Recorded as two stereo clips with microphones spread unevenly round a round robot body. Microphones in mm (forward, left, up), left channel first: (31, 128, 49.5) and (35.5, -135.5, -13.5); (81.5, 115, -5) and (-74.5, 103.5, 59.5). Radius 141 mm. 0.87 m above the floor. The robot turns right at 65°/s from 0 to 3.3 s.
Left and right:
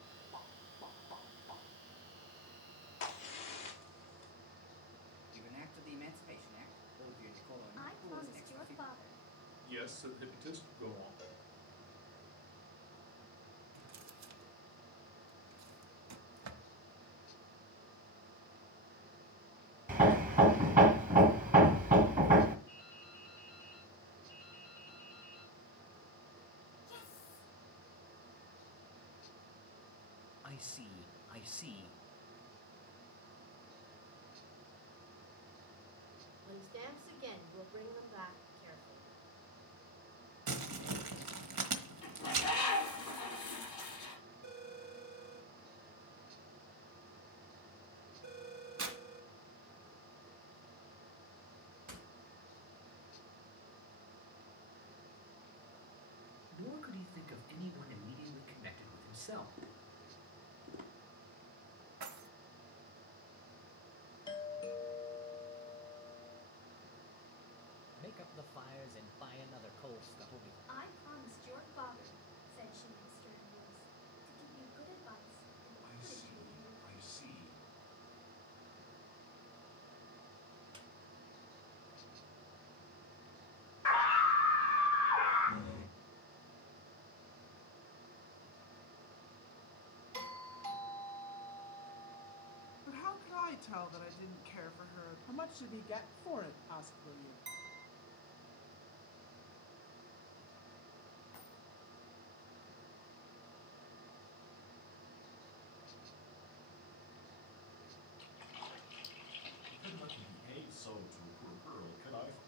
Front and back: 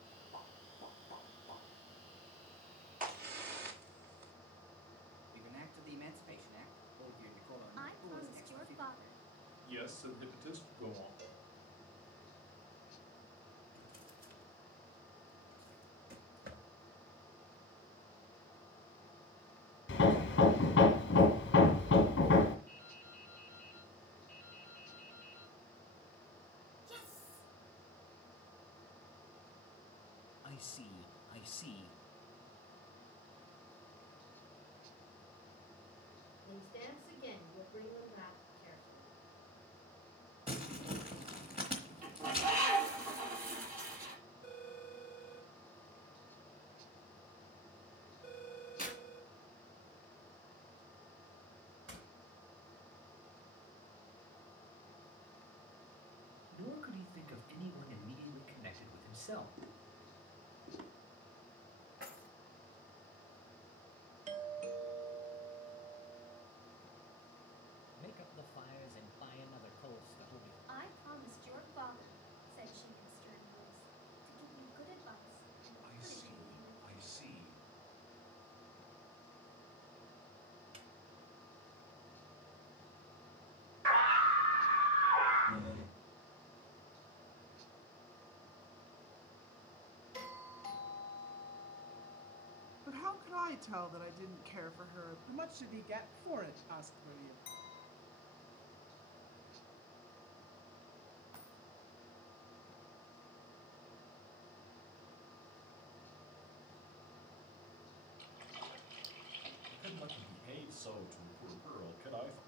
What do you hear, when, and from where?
0.3 s a pop: 25° right, 4.5 m; by 1.6 s 60° left, 4.5 m
3.0 s a crack: 145° left, 2 m; by 4.3 s 165° left, 2 m
5.3 s a man speaking: 150° right, 1.7 m
7.8 s a woman speaking: straight behind, 1.3 m
9.6 s a man speaking: 140° right, 2 m
11.2 s a cowbell: 175° right, 1.6 m
13.8 s a drawer: 115° right, 0.7 m
19.9 s hammering: 25° right, 1.3 m
22.7 s dripping: 165° left, 5.5 m
26.9 s a woman speaking: 115° left, 1.4 m
30.4 s a man speaking: 15° right, 0.9 m
36.5 s a woman speaking: 60° right, 2.5 m
40.5 s crumpling: 120° right, 1.2 m
42.0 s a bird: 165° left, 5 m
44.4 s a phone ringing: 125° right, 2.5 m
48.8 s tearing paper: 140° right, 1.5 m
51.9 s a door slam: 150° right, 3.5 m
56.5 s a man speaking: 140° right, 2 m
59.6 s tapping: 150° right, 1.5 m
62.0 s keys jangling: 120° right, 0.9 m
64.3 s a doorbell: 175° left, 0.9 m
68.0 s a man speaking: 5° right, 0.7 m
70.7 s a woman speaking: 170° left, 4 m
75.8 s a man speaking: 160° left, 6 m
80.7 s a squeak: 170° right, 0.8 m
83.8 s a scream: 175° left, 3.5 m
90.1 s a doorbell: 105° right, 4 m
92.9 s a woman speaking: 110° left, 1.3 m
95.3 s a woman speaking: 175° left, 1.0 m
97.5 s a clink: 40° right, 1.7 m
101.3 s a dropped coin: 140° left, 5.5 m
108.2 s a splash: 160° left, 2.5 m
109.7 s a man speaking: 150° left, 5.5 m